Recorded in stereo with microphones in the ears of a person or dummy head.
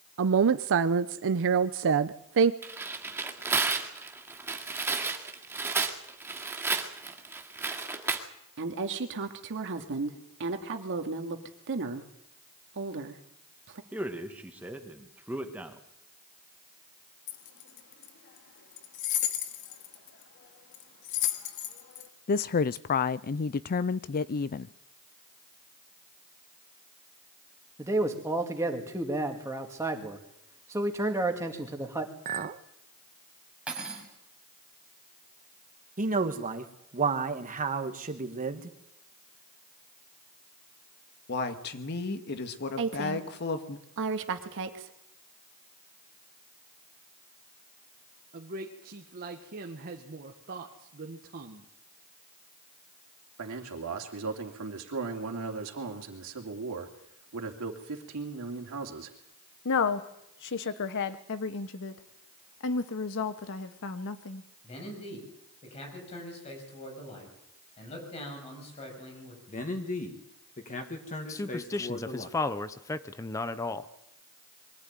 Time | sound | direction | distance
0.2 | a woman speaking | 65° right (ahead or behind) | 0.7 m
2.6 | tearing paper | 15° right (ahead or behind) | 2 m
8.6 | a woman speaking | 65° right (ahead or behind) | 2.5 m
13.9 | a man speaking | 5° right (ahead or behind) | 2 m
17.3 | keys jangling | 60° left (ahead or behind) | 1.7 m
22.3 | a woman speaking | 40° left (ahead or behind) | 0.5 m
27.8 | a man speaking | 15° right (ahead or behind) | 2.5 m
32.2 | a clink | 40° right (ahead or behind) | 1.0 m
33.7 | cutlery clinking | 5° right (ahead or behind) | 6 m
36.0 | a man speaking | 35° right (ahead or behind) | 1.8 m
41.3 | a woman speaking | 55° left (ahead or behind) | 2.5 m
42.8 | a woman speaking | 65° right (ahead or behind) | 2 m
48.3 | a man speaking | 50° right (ahead or behind) | 1.8 m
53.4 | a man speaking | 80° right | 3 m
59.6 | a woman speaking | 60° left (ahead or behind) | 1.3 m
61.3 | a woman speaking | 70° left (ahead or behind) | 1.7 m
64.6 | a man speaking | 35° left (ahead or behind) | 8 m
69.5 | a man speaking | 35° left (ahead or behind) | 2.5 m
71.3 | a man speaking | 15° left (ahead or behind) | 0.8 m